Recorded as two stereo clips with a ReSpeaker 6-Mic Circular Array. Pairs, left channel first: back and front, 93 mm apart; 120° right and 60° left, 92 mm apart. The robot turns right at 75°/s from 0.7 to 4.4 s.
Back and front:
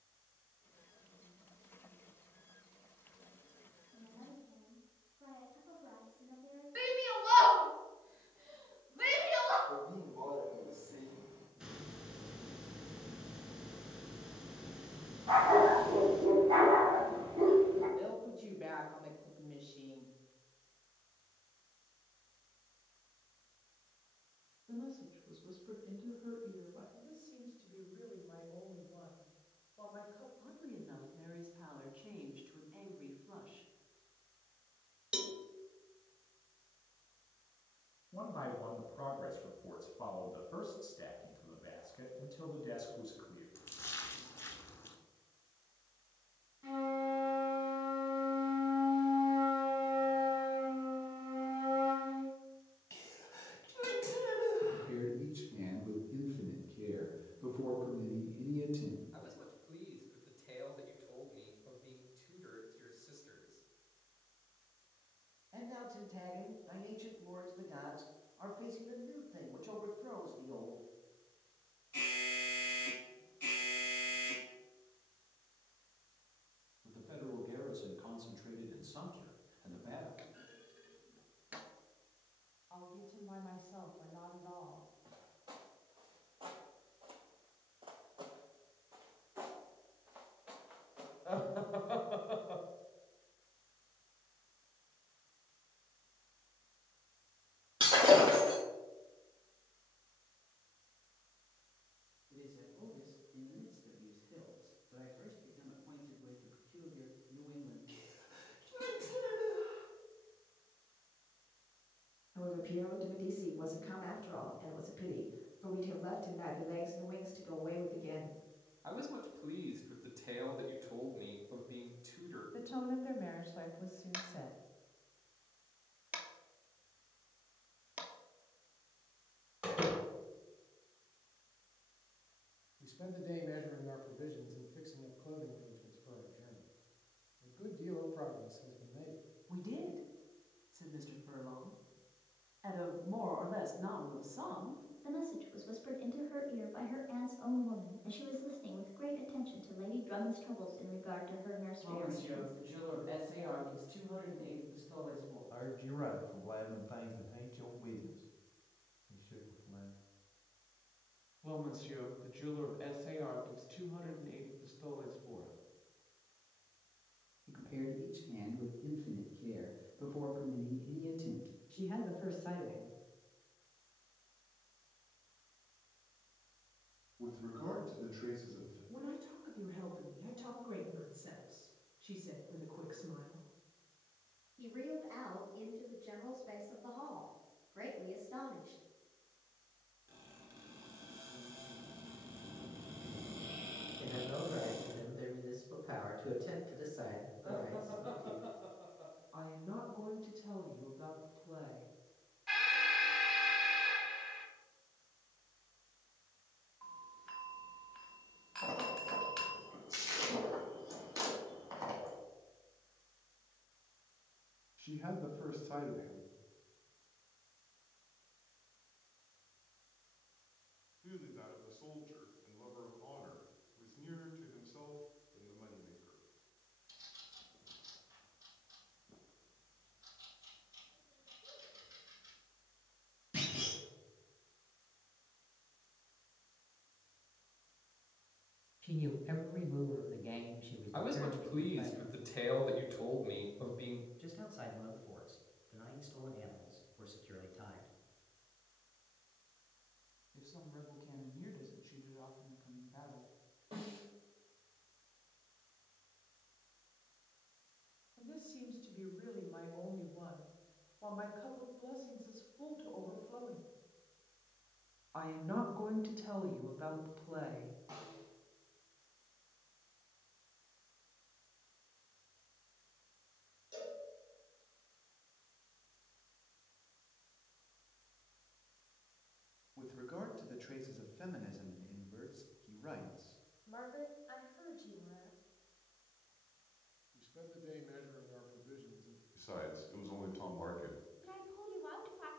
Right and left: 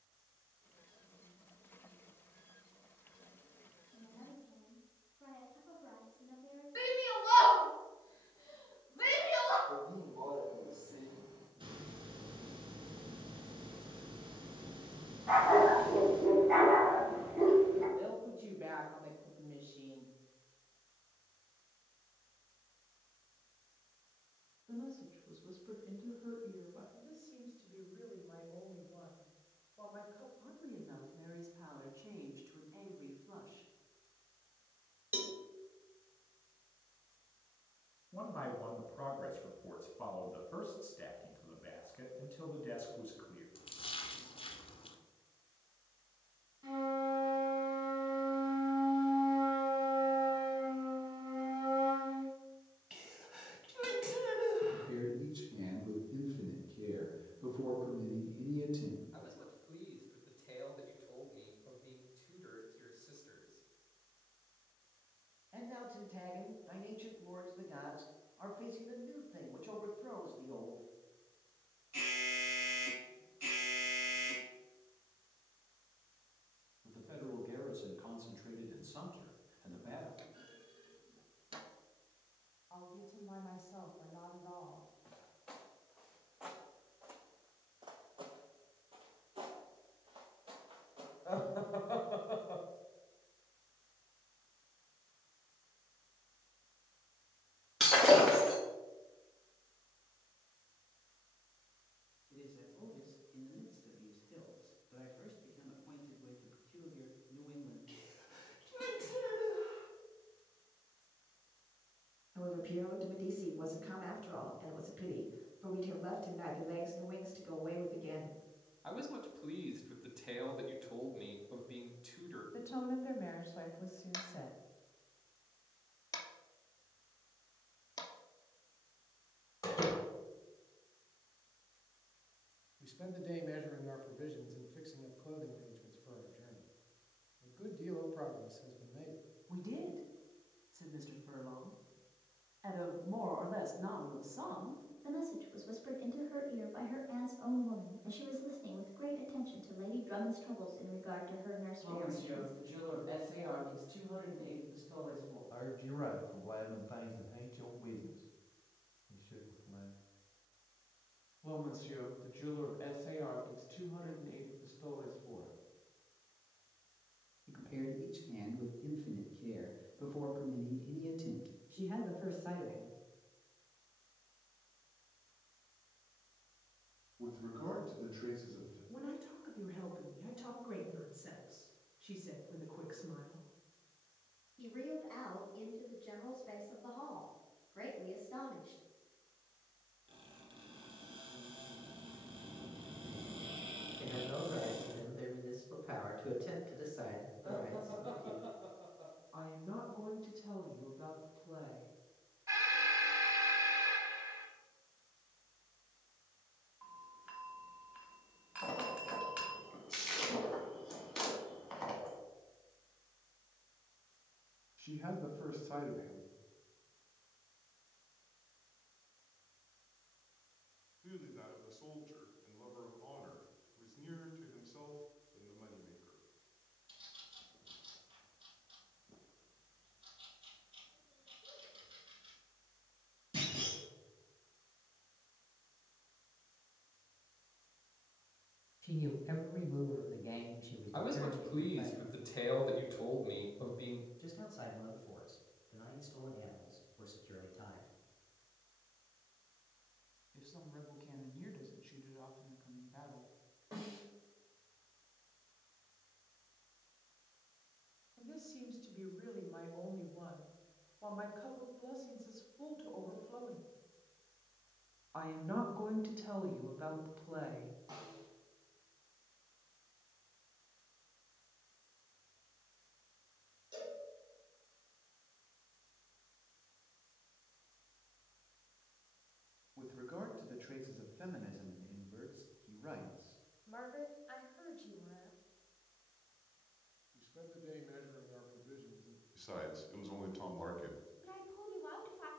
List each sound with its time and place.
3.9 s a woman speaking: 70° right, 2.5 m; by 6.7 s 30° right, 2.5 m
6.8 s a shout: 65° right, 3 m
9.7 s a man speaking: 50° left, 2.5 m
11.6 s a hiss: 80° left, 1.1 m
15.3 s a dog barking: 20° right, 2 m
17.9 s a woman speaking: 75° left, 0.9 m
24.7 s a woman speaking: 10° left, 2.5 m
26.9 s a woman speaking: 170° left, 1.2 m
30.4 s a woman speaking: 65° left, 1.4 m
35.1 s a cowbell: 65° left, 0.7 m
38.1 s a man speaking: 170° left, 1.5 m
43.5 s a splash: 115° right, 0.6 m
46.6 s a flute: 45° left, 2 m
52.9 s a sneeze: 140° left, 1.7 m
54.6 s a man speaking: 60° left, 2 m
59.1 s a man speaking: 100° right, 1.4 m
65.5 s a man speaking: 10° left, 1.2 m
71.9 s an alarm: 115° left, 3 m
76.8 s a man speaking: 20° left, 1.5 m
80.2 s a clunk: 75° left, 1.1 m
82.7 s a woman speaking: 125° right, 1.2 m
85.0 s footsteps: 45° right, 1.6 m; by 91.2 s 80° left, 2 m
91.2 s laughter: 115° right, 1.1 m
97.8 s breaking glass: 30° right, 2.5 m
102.3 s a man speaking: 40° right, 2.5 m
107.9 s a sneeze: 30° right, 1.6 m
112.3 s a woman speaking: 120° left, 2.5 m
118.8 s a man speaking: 20° right, 1.2 m
122.5 s a woman speaking: 150° right, 1.1 m
124.1 s tapping: 75° right, 0.8 m
129.6 s a door slam: 75° right, 1.7 m
132.8 s a man speaking: 155° left, 1.2 m
139.5 s a woman speaking: 30° left, 1.2 m
145.0 s a woman speaking: 105° left, 2 m
151.8 s a woman speaking: 45° left, 1.8 m
155.5 s a man speaking: 145° right, 1.1 m
161.4 s a woman speaking: 80° right, 1.7 m
167.5 s a man speaking: 15° right, 1.1 m
171.7 s a man speaking: 110° left, 1.8 m
177.2 s a man speaking: 50° left, 2.5 m
178.9 s a woman speaking: 20° right, 2.5 m
184.6 s a woman speaking: 45° right, 2 m
190.1 s a squeak: 55° left, 1.6 m
194.0 s a man speaking: 15° right, 2.5 m
197.4 s laughter: 65° left, 2.5 m
199.3 s a woman speaking: 30° left, 2.5 m
202.5 s an alarm: 90° left, 0.8 m
206.8 s a doorbell: 110° left, 1.4 m
208.6 s a splash: 35° right, 1.9 m
214.8 s a man speaking: 30° left, 1.1 m
221.0 s a man speaking: 145° left, 1.3 m
226.9 s a bird: 50° left, 1.4 m
233.3 s a clunk: 75° left, 3 m
238.8 s a man speaking: 125° right, 1.2 m
240.9 s a man speaking: 105° right, 1.1 m
244.2 s a man speaking: 80° right, 1.8 m
250.3 s a woman speaking: 165° left, 1.4 m
253.7 s a snare drum: 5° left, 2.5 m
258.2 s a woman speaking: 155° left, 1.0 m
265.1 s a woman speaking: 30° left, 1.0 m
267.9 s a snare drum: 40° left, 2 m
273.7 s a cowbell: 30° left, 2.5 m
279.8 s a man speaking: 100° left, 1.0 m
283.7 s a woman speaking: 165° left, 1.2 m
287.1 s a man speaking: 60° left, 0.9 m
289.4 s a man speaking: 155° left, 1.0 m
291.2 s a woman speaking: 105° right, 1.0 m